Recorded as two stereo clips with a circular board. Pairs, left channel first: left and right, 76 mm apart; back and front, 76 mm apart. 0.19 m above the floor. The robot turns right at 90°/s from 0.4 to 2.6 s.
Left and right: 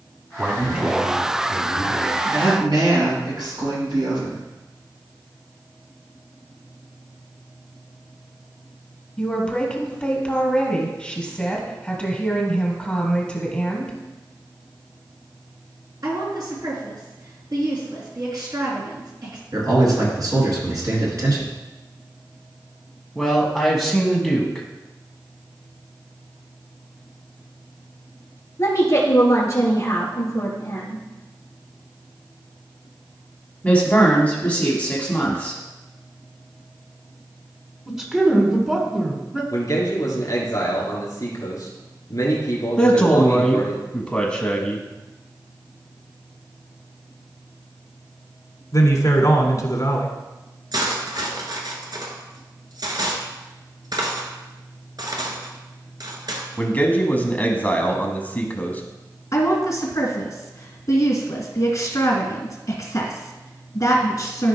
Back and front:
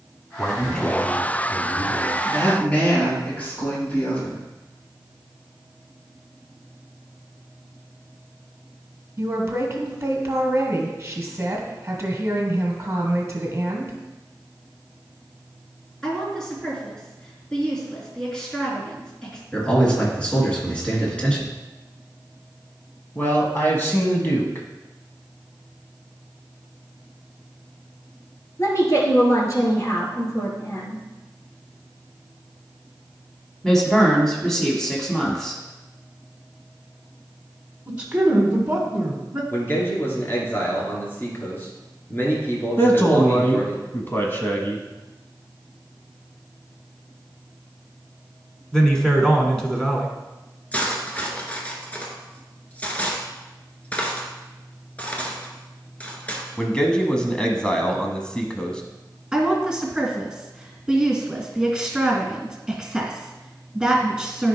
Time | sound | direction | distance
0.4 | a man speaking | 155° right | 1.1 m
2.2 | a woman speaking | 140° right | 4 m
9.2 | a woman speaking | 20° left | 1.4 m
16.0 | a woman speaking | 100° right | 3 m
19.5 | a man speaking | 105° right | 3 m
23.1 | a man speaking | 175° left | 1.5 m
28.6 | a woman speaking | 135° left | 2.5 m
33.6 | a woman speaking | 110° left | 1.6 m
37.9 | a man speaking | 40° right | 1.6 m
39.5 | a man speaking | 125° left | 2.5 m
42.8 | a man speaking | 155° left | 1.1 m
48.7 | a man speaking | 100° left | 1.6 m
50.7 | cutlery clinking | 110° right | 1.4 m
56.6 | a man speaking | 120° left | 1.0 m
59.3 | a woman speaking | 80° left | 2 m